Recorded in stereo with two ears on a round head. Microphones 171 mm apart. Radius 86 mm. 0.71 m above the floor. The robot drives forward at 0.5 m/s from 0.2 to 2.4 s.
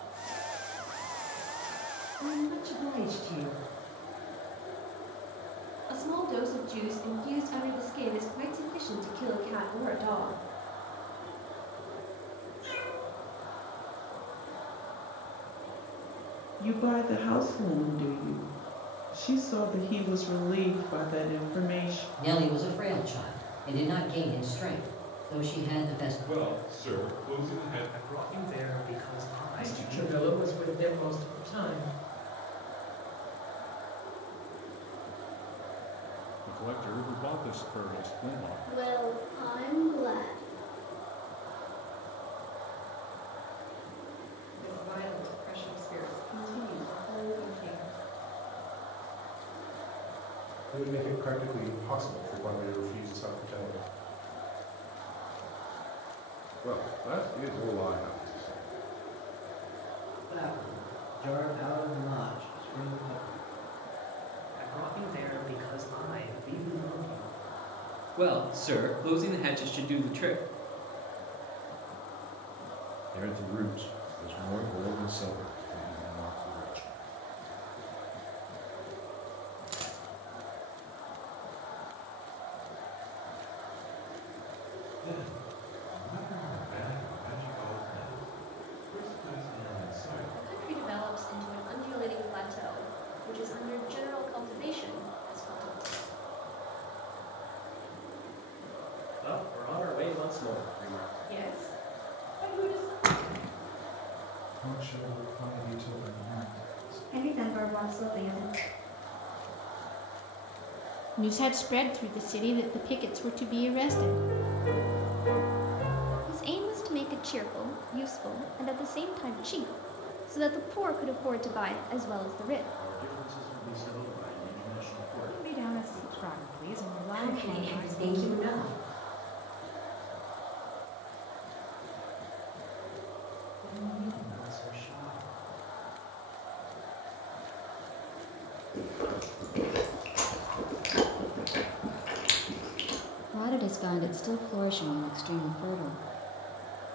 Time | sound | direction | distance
2.2 | a woman speaking | 55° right (ahead or behind) | 2 m
5.9 | a woman speaking | 50° right (ahead or behind) | 1.6 m
12.6 | a cat meowing | 35° left (ahead or behind) | 3 m
16.6 | a woman speaking | 45° left (ahead or behind) | 0.9 m
22.2 | a man speaking | 5° left (ahead or behind) | 3 m
26.2 | a man speaking | 15° right (ahead or behind) | 3.5 m
27.9 | a man speaking | 65° left (ahead or behind) | 1.9 m
29.6 | a woman speaking | 70° left (ahead or behind) | 3 m
36.5 | a man speaking | 35° left (ahead or behind) | 0.8 m
38.7 | a woman speaking | 55° left (ahead or behind) | 3.5 m
44.6 | a woman speaking | 70° left (ahead or behind) | 3.5 m
50.7 | a man speaking | 15° right (ahead or behind) | 2.5 m
56.6 | a man speaking | 10° left (ahead or behind) | 0.9 m
60.3 | a man speaking | 70° left (ahead or behind) | 3 m
64.6 | a man speaking | 55° right (ahead or behind) | 1.8 m
68.2 | a man speaking | 45° right (ahead or behind) | 1.2 m
73.1 | a man speaking | 10° right (ahead or behind) | 1.1 m
79.7 | a dropped coin | 30° right (ahead or behind) | 1.0 m
85.0 | a man speaking | 20° left (ahead or behind) | 2.5 m
90.3 | a woman speaking | 5° right (ahead or behind) | 1.9 m
95.8 | a dropped coin | 80° left | 2 m
99.2 | a man speaking | 50° left (ahead or behind) | 3 m
101.3 | a woman speaking | 45° left (ahead or behind) | 3 m
103.0 | a splash | 55° right (ahead or behind) | 0.9 m
104.6 | a man speaking | 70° left (ahead or behind) | 3 m
107.1 | a woman speaking | 55° right (ahead or behind) | 2.5 m
108.5 | a finger snap | 80° left | 4 m
111.2 | a woman speaking | 30° left (ahead or behind) | 0.7 m
113.9 | a piano | 75° left (ahead or behind) | 3 m
116.3 | a woman speaking | centre (ahead or behind) | 0.7 m
122.8 | a man speaking | 70° left (ahead or behind) | 3.5 m
125.3 | a woman speaking | 15° left (ahead or behind) | 0.7 m
127.1 | a woman speaking | 60° right (ahead or behind) | 2.5 m
133.6 | a woman speaking | centre (ahead or behind) | 3 m
138.7 | chewing | 45° left (ahead or behind) | 1.5 m
143.3 | a woman speaking | 25° left (ahead or behind) | 0.7 m